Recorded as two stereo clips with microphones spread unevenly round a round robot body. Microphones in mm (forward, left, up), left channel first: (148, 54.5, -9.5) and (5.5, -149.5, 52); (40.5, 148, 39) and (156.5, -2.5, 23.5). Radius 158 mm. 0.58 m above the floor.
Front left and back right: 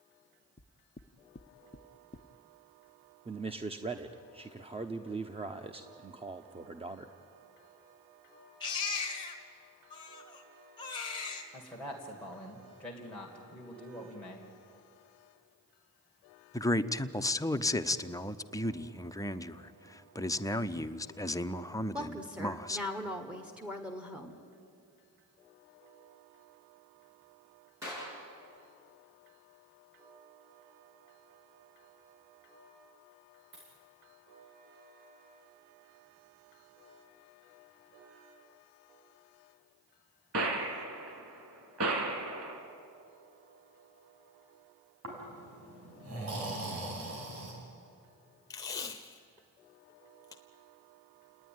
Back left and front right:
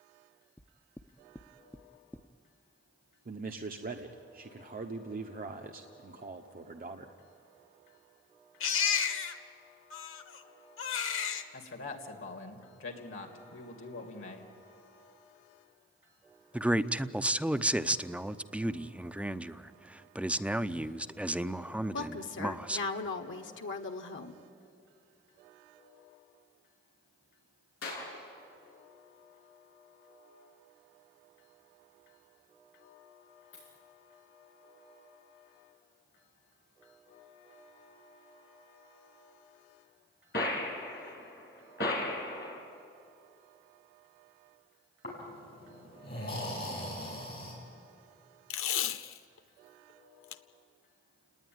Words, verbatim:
When the mistress read it, she could hardly believe her eyes and called for her daughter. As for that, said Balin, dread you not, we will do what we may. The great temple still exists in all its beauty and grandeur, but is now used as a Mohammedan Welcome, sir, mosque. Now and always to our little home.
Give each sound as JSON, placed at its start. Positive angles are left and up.
{"t": 0.6, "sound": "knocking", "azimuth_deg": 45, "distance_m": 0.8}
{"t": 3.2, "sound": "a man speaking", "azimuth_deg": -50, "distance_m": 1.2}
{"t": 8.6, "sound": "a baby crying", "azimuth_deg": 125, "distance_m": 1.3}
{"t": 11.5, "sound": "a man speaking", "azimuth_deg": 135, "distance_m": 3.0}
{"t": 16.5, "sound": "a man speaking", "azimuth_deg": 20, "distance_m": 0.8}
{"t": 21.9, "sound": "a woman speaking", "azimuth_deg": 140, "distance_m": 1.4}
{"t": 27.8, "sound": "a clap", "azimuth_deg": 155, "distance_m": 7.5}
{"t": 33.5, "sound": "a dropped coin", "azimuth_deg": 180, "distance_m": 9.0}
{"t": 40.3, "sound": "a gunshot", "azimuth_deg": -175, "distance_m": 2.0}
{"t": 45.0, "sound": "snoring", "azimuth_deg": -175, "distance_m": 6.0}
{"t": 48.5, "sound": "tape being pulled", "azimuth_deg": 130, "distance_m": 0.7}